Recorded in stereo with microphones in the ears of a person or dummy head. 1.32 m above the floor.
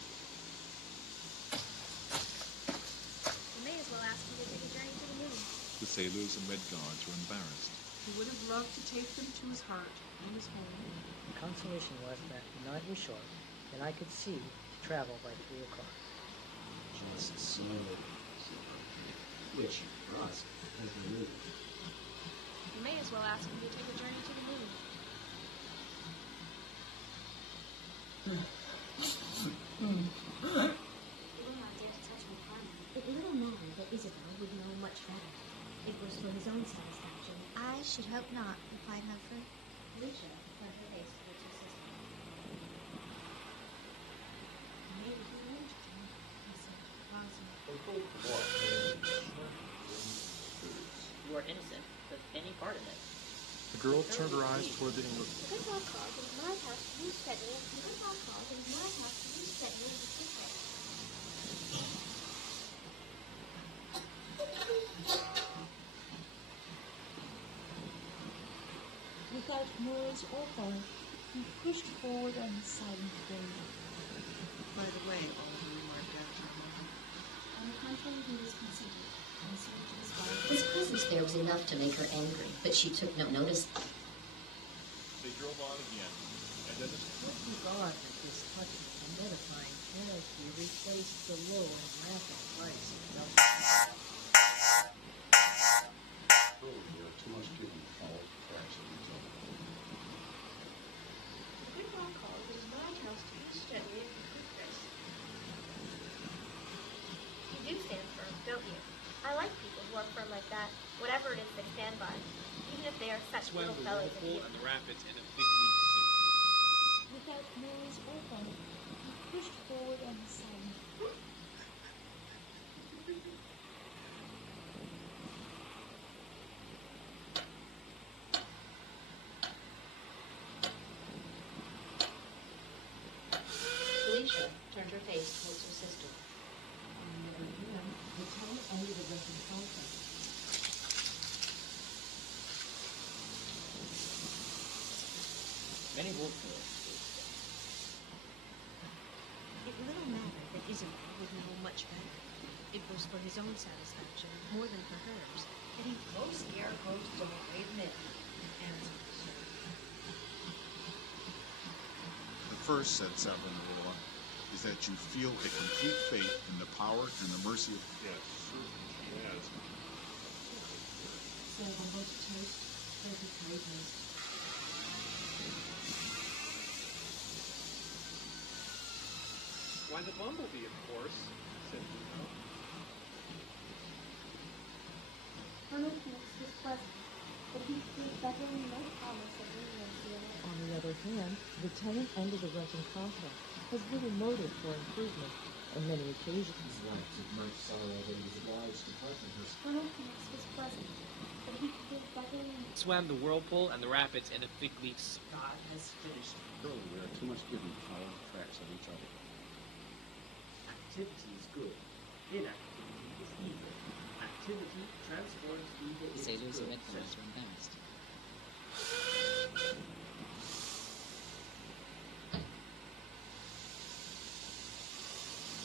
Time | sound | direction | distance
1.5 | footsteps | 10° right (ahead or behind) | 5 m
3.5 | a woman speaking | 45° left (ahead or behind) | 0.8 m
5.8 | a man speaking | 10° left (ahead or behind) | 0.5 m
8.1 | a woman speaking | 85° left | 1.3 m
11.3 | a man speaking | 10° right (ahead or behind) | 1.1 m
16.9 | a man speaking | 85° right | 9.5 m
22.7 | a woman speaking | 75° right (ahead or behind) | 1.0 m
28.3 | crying | 20° left (ahead or behind) | 1.9 m
31.4 | a woman speaking | 90° right | 5.5 m
33.0 | a woman speaking | 75° right (ahead or behind) | 1.6 m
37.5 | a woman speaking | 85° right | 1.1 m
39.9 | a woman speaking | 60° right (ahead or behind) | 3 m
44.9 | a woman speaking | 90° right | 9 m
47.7 | a man speaking | 35° right (ahead or behind) | 3.5 m
51.2 | a man speaking | centre (ahead or behind) | 2.5 m
53.7 | a man speaking | 80° right | 1.1 m
55.4 | a woman speaking | 15° right (ahead or behind) | 4 m
57.7 | a woman speaking | 75° left (ahead or behind) | 1.6 m
61.7 | a clunk | 45° right (ahead or behind) | 6.5 m
63.9 | a chime | 30° right (ahead or behind) | 3.5 m
69.3 | a woman speaking | 25° left (ahead or behind) | 1.1 m
74.7 | a woman speaking | 65° left (ahead or behind) | 1.3 m
77.6 | a woman speaking | 80° right | 3 m
80.5 | a woman speaking | 75° right (ahead or behind) | 6 m
83.8 | keys jangling | 5° right (ahead or behind) | 3 m
85.2 | a man speaking | 5° left (ahead or behind) | 1.5 m
87.2 | a man speaking | 60° right (ahead or behind) | 1.6 m
93.4 | an alarm | 55° left (ahead or behind) | 1.2 m
96.6 | a man speaking | 30° right (ahead or behind) | 4.5 m
101.6 | a woman speaking | 55° right (ahead or behind) | 6 m
107.5 | a woman speaking | centre (ahead or behind) | 4 m
113.4 | a man speaking | 55° right (ahead or behind) | 1.1 m
115.4 | a violin | 5° right (ahead or behind) | 1.9 m
117.1 | a woman speaking | 25° left (ahead or behind) | 1.1 m
121.0 | a giggle | 75° right (ahead or behind) | 5.5 m
127.3 | a clunk | 60° right (ahead or behind) | 7 m
134.1 | a woman speaking | 40° right (ahead or behind) | 5.5 m
137.0 | a woman speaking | 75° right (ahead or behind) | 9.5 m
140.2 | crumpling | 60° right (ahead or behind) | 4 m
145.9 | a man speaking | 45° right (ahead or behind) | 1.8 m
149.7 | a woman speaking | 65° right (ahead or behind) | 1.1 m
156.1 | a woman speaking | 55° right (ahead or behind) | 6.5 m
162.5 | a man speaking | 85° left | 0.6 m
168.0 | a man speaking | 45° right (ahead or behind) | 1.8 m
171.5 | a woman speaking | 70° right (ahead or behind) | 9.5 m
174.2 | a squeak | 80° right | 5.5 m
179.9 | a man speaking | 15° left (ahead or behind) | 3 m
185.7 | a woman speaking | 25° right (ahead or behind) | 3 m
190.4 | a woman speaking | 20° left (ahead or behind) | 0.9 m
196.6 | a man speaking | 60° right (ahead or behind) | 7 m
199.6 | a woman speaking | 35° right (ahead or behind) | 2.5 m
202.8 | a man speaking | 70° right (ahead or behind) | 0.6 m
205.3 | a woman speaking | 90° right | 7.5 m
206.6 | a man speaking | 20° right (ahead or behind) | 1.4 m
210.7 | a man speaking | 75° right (ahead or behind) | 9.5 m
216.1 | a man speaking | 30° left (ahead or behind) | 0.8 m
222.3 | a shout | 75° right (ahead or behind) | 1.6 m